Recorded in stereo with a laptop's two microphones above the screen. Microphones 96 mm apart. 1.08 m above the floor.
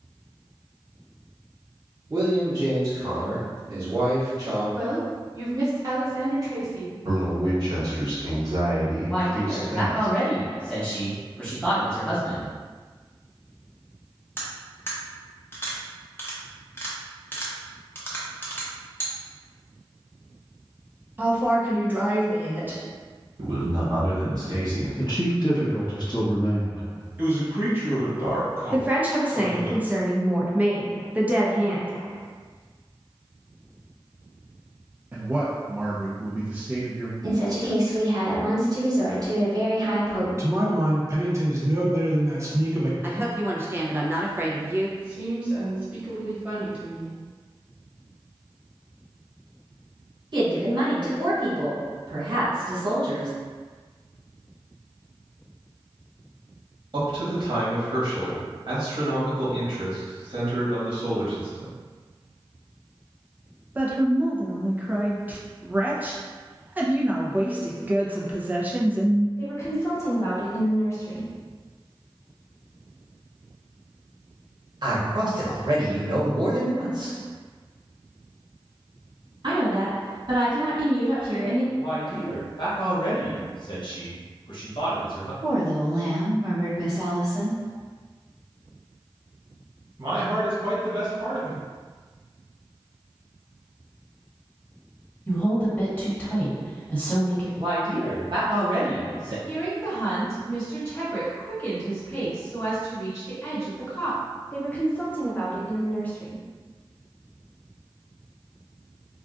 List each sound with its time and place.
2.1 s a man speaking: 30° right (ahead or behind), 0.7 m
4.7 s a woman speaking: 40° right (ahead or behind), 1.1 m
7.0 s a man speaking: 65° right (ahead or behind), 1.1 m
9.1 s a man speaking: 10° left (ahead or behind), 1.0 m
14.4 s cutlery clinking: 25° left (ahead or behind), 0.8 m
21.2 s a woman speaking: 20° right (ahead or behind), 1.0 m
23.4 s a man speaking: 45° right (ahead or behind), 1.2 m
25.0 s a man speaking: 45° left (ahead or behind), 1.0 m
27.2 s a man speaking: 25° right (ahead or behind), 1.3 m
28.7 s a woman speaking: 15° right (ahead or behind), 0.7 m
35.1 s a man speaking: 20° right (ahead or behind), 0.7 m
37.2 s a woman speaking: 45° right (ahead or behind), 1.0 m
40.4 s a man speaking: 35° right (ahead or behind), 0.9 m
43.0 s a woman speaking: 25° right (ahead or behind), 0.6 m
45.0 s a woman speaking: 15° right (ahead or behind), 1.0 m
50.3 s a woman speaking: 55° right (ahead or behind), 1.5 m
56.9 s a man speaking: 60° right (ahead or behind), 1.2 m
63.8 s a woman speaking: 20° right (ahead or behind), 0.6 m
69.4 s a woman speaking: 30° left (ahead or behind), 0.8 m
74.8 s a man speaking: 50° right (ahead or behind), 1.0 m
79.4 s a woman speaking: 60° right (ahead or behind), 1.6 m
81.8 s a man speaking: 60° left (ahead or behind), 1.2 m
85.4 s a woman speaking: 45° right (ahead or behind), 1.0 m
90.0 s a man speaking: 55° right (ahead or behind), 1.5 m
95.3 s a woman speaking: 20° left (ahead or behind), 1.4 m
97.6 s a man speaking: 50° right (ahead or behind), 0.7 m
99.5 s a woman speaking: 10° left (ahead or behind), 1.3 m
104.5 s a woman speaking: 20° left (ahead or behind), 0.6 m